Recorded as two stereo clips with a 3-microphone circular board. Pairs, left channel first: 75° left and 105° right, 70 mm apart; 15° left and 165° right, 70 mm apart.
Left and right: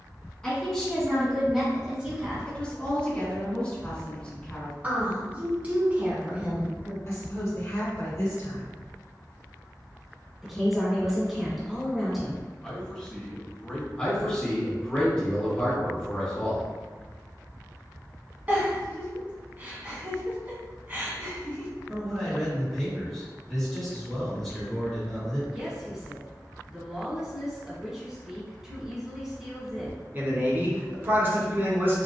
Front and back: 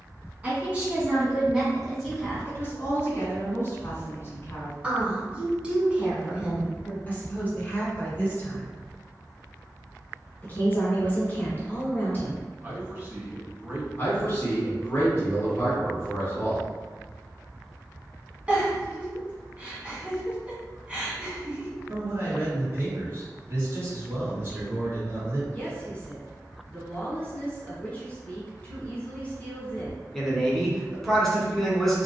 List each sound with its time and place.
0.4 s a woman speaking: 145° left, 1.6 m; by 2.4 s 60° right, 1.4 m
2.5 s a woman speaking: 15° left, 1.9 m
4.8 s a woman speaking: 120° right, 1.2 m
7.1 s a woman speaking: 65° left, 1.5 m
10.4 s a woman speaking: 20° right, 1.4 m
12.6 s a man speaking: 150° left, 1.4 m
14.0 s a man speaking: 15° left, 1.5 m
18.5 s a giggle: 120° right, 1.4 m
21.9 s a man speaking: 160° left, 2.0 m
25.5 s a woman speaking: 30° right, 1.4 m
30.1 s a man speaking: 65° right, 1.3 m